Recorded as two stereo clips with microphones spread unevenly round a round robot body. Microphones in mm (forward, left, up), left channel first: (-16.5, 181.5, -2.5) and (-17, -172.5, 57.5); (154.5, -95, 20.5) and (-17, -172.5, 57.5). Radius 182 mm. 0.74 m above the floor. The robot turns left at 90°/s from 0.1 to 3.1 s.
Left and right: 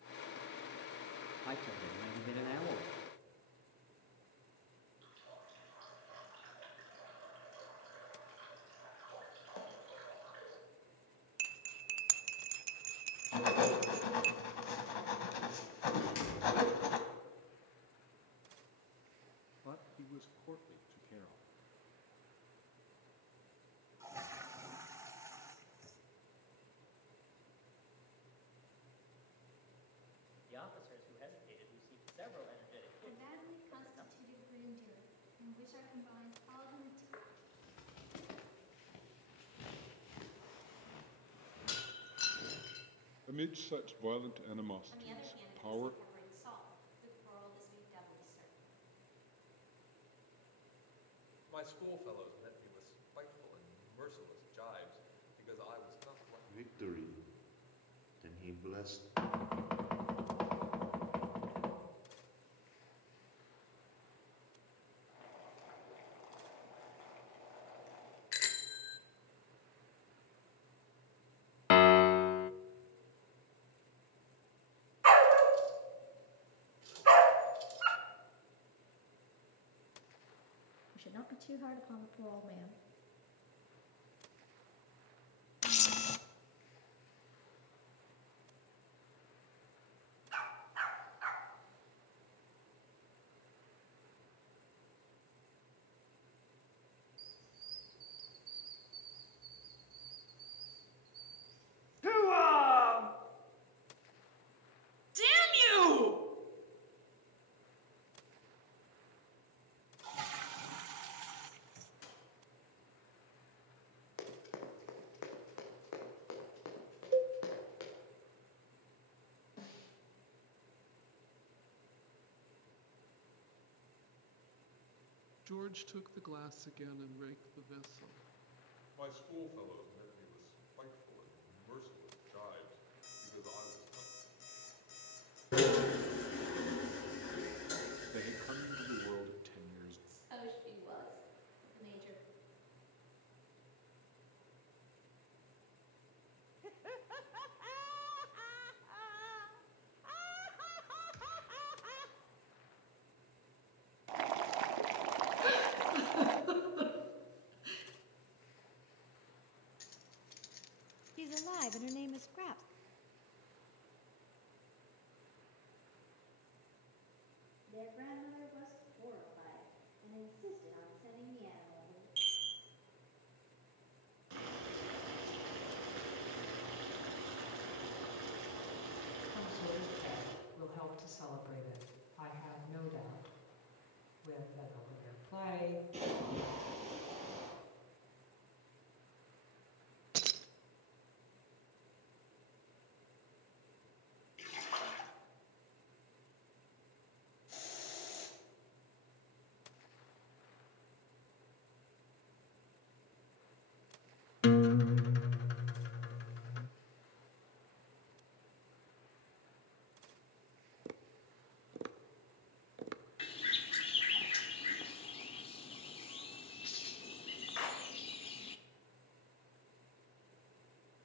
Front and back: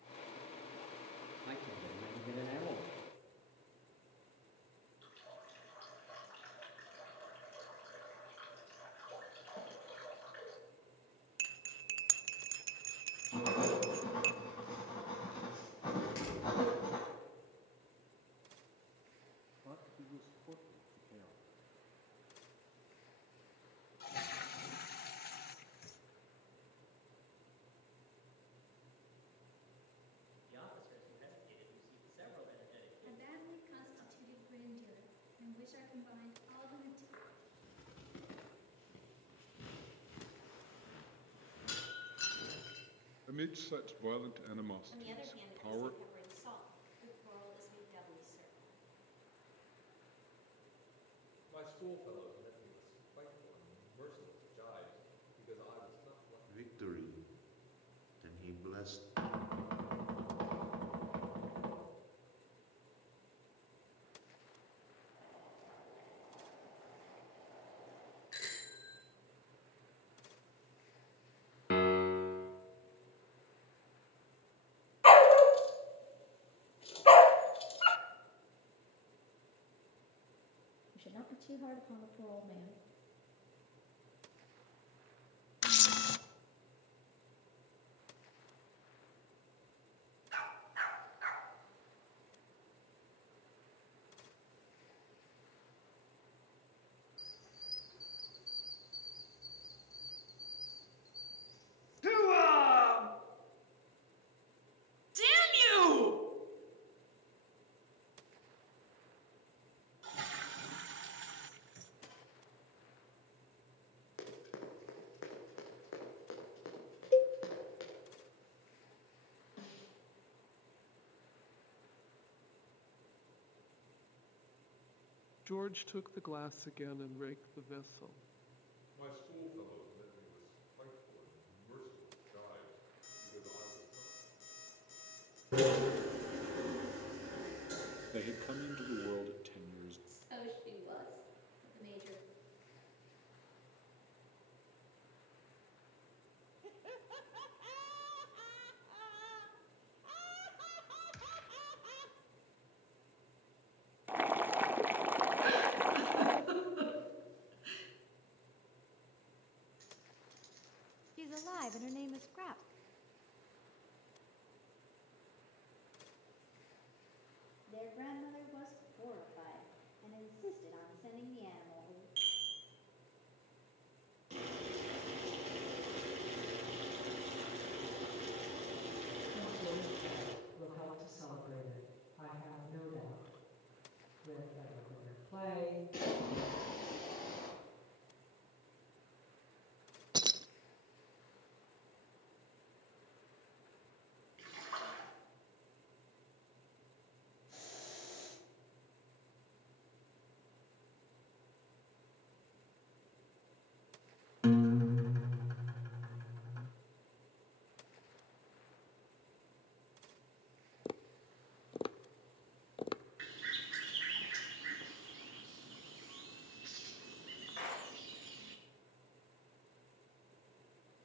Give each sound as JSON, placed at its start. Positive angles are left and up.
{"t": 1.4, "sound": "a man speaking", "azimuth_deg": 170, "distance_m": 1.6}
{"t": 5.0, "sound": "a running tap", "azimuth_deg": -55, "distance_m": 9.5}
{"t": 9.6, "sound": "a bird", "azimuth_deg": 75, "distance_m": 2.5}
{"t": 11.4, "sound": "cutlery clinking", "azimuth_deg": -140, "distance_m": 0.6}
{"t": 13.3, "sound": "writing", "azimuth_deg": 105, "distance_m": 2.5}
{"t": 16.0, "sound": "a door slam", "azimuth_deg": 80, "distance_m": 7.0}
{"t": 19.6, "sound": "a man speaking", "azimuth_deg": 125, "distance_m": 0.9}
{"t": 24.0, "sound": "a toilet flushing", "azimuth_deg": -5, "distance_m": 0.7}
{"t": 30.5, "sound": "a man speaking", "azimuth_deg": 175, "distance_m": 4.5}
{"t": 33.0, "sound": "a woman speaking", "azimuth_deg": -125, "distance_m": 6.0}
{"t": 37.1, "sound": "footsteps", "azimuth_deg": 85, "distance_m": 5.0}
{"t": 41.7, "sound": "breaking glass", "azimuth_deg": 50, "distance_m": 3.5}
{"t": 43.3, "sound": "a man speaking", "azimuth_deg": -165, "distance_m": 0.7}
{"t": 44.9, "sound": "a woman speaking", "azimuth_deg": -105, "distance_m": 6.0}
{"t": 51.5, "sound": "a man speaking", "azimuth_deg": 90, "distance_m": 2.5}
{"t": 56.5, "sound": "a man speaking", "azimuth_deg": -160, "distance_m": 2.0}
{"t": 59.2, "sound": "knocking", "azimuth_deg": 175, "distance_m": 1.7}
{"t": 65.1, "sound": "boiling", "azimuth_deg": 100, "distance_m": 5.5}
{"t": 68.3, "sound": "a bicycle bell", "azimuth_deg": 100, "distance_m": 2.0}
{"t": 71.7, "sound": "a piano", "azimuth_deg": 80, "distance_m": 0.8}
{"t": 75.0, "sound": "a dog barking", "azimuth_deg": -40, "distance_m": 1.0}
{"t": 81.0, "sound": "a woman speaking", "azimuth_deg": 65, "distance_m": 1.4}
{"t": 85.6, "sound": "a camera shutter", "azimuth_deg": 20, "distance_m": 0.6}
{"t": 90.3, "sound": "a dog barking", "azimuth_deg": -135, "distance_m": 2.0}
{"t": 97.2, "sound": "a squeak", "azimuth_deg": -45, "distance_m": 1.6}
{"t": 102.0, "sound": "a shout", "azimuth_deg": 10, "distance_m": 2.5}
{"t": 105.2, "sound": "a shout", "azimuth_deg": -150, "distance_m": 1.7}
{"t": 110.0, "sound": "a toilet flushing", "azimuth_deg": -135, "distance_m": 0.7}
{"t": 112.0, "sound": "a dropped coin", "azimuth_deg": 95, "distance_m": 5.0}
{"t": 114.2, "sound": "running footsteps", "azimuth_deg": 50, "distance_m": 2.5}
{"t": 117.1, "sound": "a cowbell", "azimuth_deg": -30, "distance_m": 1.5}
{"t": 119.6, "sound": "a snare drum", "azimuth_deg": 20, "distance_m": 7.0}
{"t": 125.5, "sound": "a woman speaking", "azimuth_deg": -45, "distance_m": 0.7}
{"t": 128.9, "sound": "a man speaking", "azimuth_deg": 75, "distance_m": 3.0}
{"t": 133.0, "sound": "an alarm clock", "azimuth_deg": 45, "distance_m": 5.5}
{"t": 135.5, "sound": "a drill", "azimuth_deg": 150, "distance_m": 6.0}
{"t": 138.1, "sound": "a man speaking", "azimuth_deg": -100, "distance_m": 1.5}
{"t": 140.1, "sound": "a woman speaking", "azimuth_deg": -115, "distance_m": 5.5}
{"t": 146.6, "sound": "laughter", "azimuth_deg": 170, "distance_m": 0.9}
{"t": 151.1, "sound": "a gunshot", "azimuth_deg": -70, "distance_m": 1.7}
{"t": 154.1, "sound": "boiling", "azimuth_deg": -80, "distance_m": 0.5}
{"t": 155.4, "sound": "a giggle", "azimuth_deg": -170, "distance_m": 4.0}
{"t": 159.8, "sound": "keys jangling", "azimuth_deg": 150, "distance_m": 1.1}
{"t": 161.2, "sound": "a woman speaking", "azimuth_deg": 80, "distance_m": 0.6}
{"t": 167.7, "sound": "a woman speaking", "azimuth_deg": -25, "distance_m": 2.5}
{"t": 172.2, "sound": "a chime", "azimuth_deg": -165, "distance_m": 4.0}
{"t": 174.3, "sound": "boiling", "azimuth_deg": -105, "distance_m": 5.5}
{"t": 179.3, "sound": "a woman speaking", "azimuth_deg": 105, "distance_m": 7.5}
{"t": 185.9, "sound": "a splash", "azimuth_deg": -15, "distance_m": 5.5}
{"t": 190.1, "sound": "keys jangling", "azimuth_deg": -80, "distance_m": 0.5}
{"t": 194.4, "sound": "a splash", "azimuth_deg": 160, "distance_m": 1.7}
{"t": 197.5, "sound": "a hiss", "azimuth_deg": 100, "distance_m": 5.0}
{"t": 204.4, "sound": "a guitar", "azimuth_deg": 150, "distance_m": 0.6}
{"t": 210.8, "sound": "tapping", "azimuth_deg": -30, "distance_m": 0.6}
{"t": 213.2, "sound": "a bird", "azimuth_deg": 165, "distance_m": 1.3}
{"t": 217.6, "sound": "a clap", "azimuth_deg": 90, "distance_m": 7.5}